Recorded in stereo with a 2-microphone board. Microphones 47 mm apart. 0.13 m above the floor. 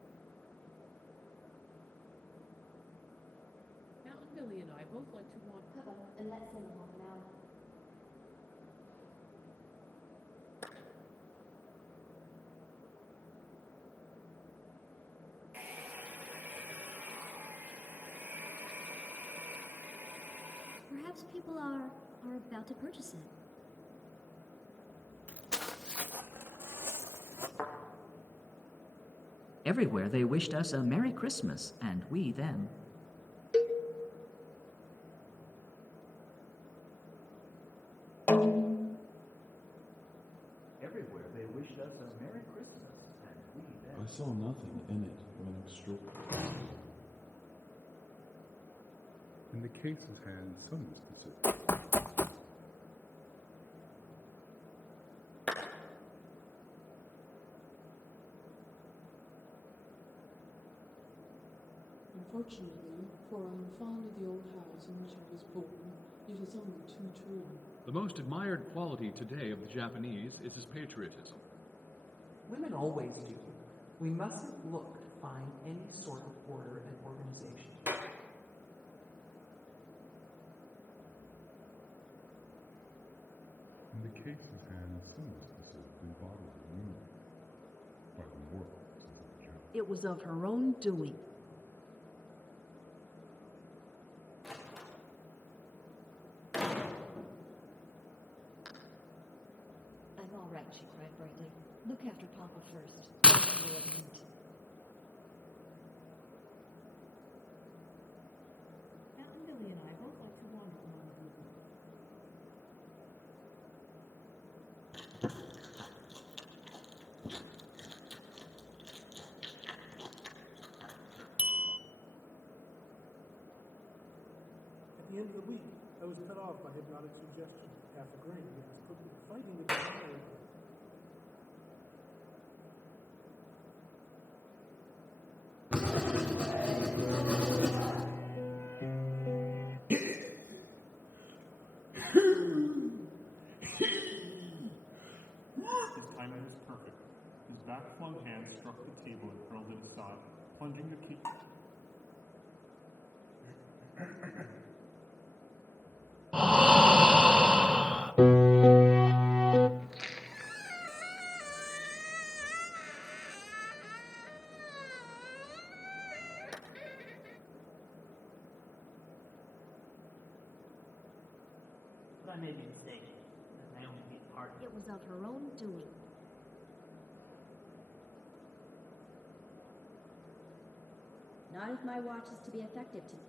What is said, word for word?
Now, Billy and I both like to walk. How about and let's in half an hour. Perhaps people are, are about to purchase it. Everywhere they wished us a Merry Christmas, and we them. Everywhere they wished us a Merry Christmas, and we them. I saw nothing in it when I struck. In the case's hand, some was considered. Unfortunately, for I am fond of the old house in which I was born, it is only too true. The most admired quality today of the Japanese is his patriotism. Women always do. We mustn't look to find any sort of order and organization. In the case's hand, some was considered in bodily women by the morals of the Japanese. It was of her own doing. She cried brightly. Look after Papa first. Now, Billy and I both like to wander among At the end of the week, I was cut off by hypnotic suggestion. Half a grain, it was cooked with fighting with the fire. Hand struck the table and hurled it aside, plunging the key. But I made a mistake. Naomi being part of it. It was of her own doing. Not if my watch is to be effective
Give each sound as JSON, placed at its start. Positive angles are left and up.
{"t": 4.0, "sound": "a woman speaking", "side_deg": -10, "distance_m": 2.5}
{"t": 5.7, "sound": "a woman speaking", "side_deg": 20, "distance_m": 7.5}
{"t": 10.6, "sound": "a clap", "side_deg": 60, "distance_m": 4.0}
{"t": 15.5, "sound": "a hair dryer", "side_deg": -40, "distance_m": 2.5}
{"t": 20.9, "sound": "a woman speaking", "side_deg": -10, "distance_m": 2.0}
{"t": 25.3, "sound": "footsteps", "side_deg": 35, "distance_m": 1.0}
{"t": 27.6, "sound": "a thud", "side_deg": 35, "distance_m": 8.5}
{"t": 29.6, "sound": "a man speaking", "side_deg": 15, "distance_m": 1.1}
{"t": 33.5, "sound": "a cowbell", "side_deg": -20, "distance_m": 1.1}
{"t": 38.3, "sound": "a snare drum", "side_deg": 45, "distance_m": 1.4}
{"t": 40.8, "sound": "a man speaking", "side_deg": 25, "distance_m": 7.0}
{"t": 43.9, "sound": "a man speaking", "side_deg": -20, "distance_m": 3.5}
{"t": 46.1, "sound": "a rattle", "side_deg": 40, "distance_m": 6.5}
{"t": 49.5, "sound": "a man speaking", "side_deg": -45, "distance_m": 1.6}
{"t": 51.4, "sound": "running footsteps", "side_deg": 45, "distance_m": 0.8}
{"t": 55.5, "sound": "a clap", "side_deg": 20, "distance_m": 7.0}
{"t": 62.1, "sound": "a woman speaking", "side_deg": -5, "distance_m": 4.5}
{"t": 67.9, "sound": "a man speaking", "side_deg": 30, "distance_m": 1.2}
{"t": 72.5, "sound": "a woman speaking", "side_deg": -30, "distance_m": 7.0}
{"t": 77.9, "sound": "a clap", "side_deg": -60, "distance_m": 3.5}
{"t": 83.9, "sound": "a man speaking", "side_deg": -35, "distance_m": 3.0}
{"t": 89.7, "sound": "a woman speaking", "side_deg": -25, "distance_m": 1.2}
{"t": 94.4, "sound": "a door slam", "side_deg": 0, "distance_m": 8.0}
{"t": 100.2, "sound": "a woman speaking", "side_deg": -30, "distance_m": 3.5}
{"t": 103.2, "sound": "dishes clattering", "side_deg": 25, "distance_m": 0.9}
{"t": 109.2, "sound": "a woman speaking", "side_deg": 60, "distance_m": 3.5}
{"t": 114.9, "sound": "chewing", "side_deg": 0, "distance_m": 3.0}
{"t": 121.4, "sound": "a bell", "side_deg": -30, "distance_m": 1.4}
{"t": 125.0, "sound": "a man speaking", "side_deg": -75, "distance_m": 4.0}
{"t": 129.7, "sound": "a clap", "side_deg": 5, "distance_m": 7.5}
{"t": 135.7, "sound": "writing", "side_deg": -25, "distance_m": 7.0}
{"t": 137.0, "sound": "a piano", "side_deg": 65, "distance_m": 0.9}
{"t": 139.9, "sound": "a gasp", "side_deg": -40, "distance_m": 2.5}
{"t": 146.0, "sound": "a man speaking", "side_deg": -55, "distance_m": 4.0}
{"t": 151.2, "sound": "tapping", "side_deg": 75, "distance_m": 2.5}
{"t": 153.4, "sound": "throat clearing", "side_deg": -55, "distance_m": 6.0}
{"t": 156.3, "sound": "breathing", "side_deg": -20, "distance_m": 1.1}
{"t": 158.2, "sound": "a piano", "side_deg": -25, "distance_m": 1.3}
{"t": 159.8, "sound": "a squeak", "side_deg": -10, "distance_m": 0.8}
{"t": 166.5, "sound": "a clap", "side_deg": -10, "distance_m": 4.5}
{"t": 172.2, "sound": "a man speaking", "side_deg": 30, "distance_m": 7.0}
{"t": 174.6, "sound": "a woman speaking", "side_deg": -20, "distance_m": 1.4}
{"t": 181.5, "sound": "a woman speaking", "side_deg": -15, "distance_m": 1.9}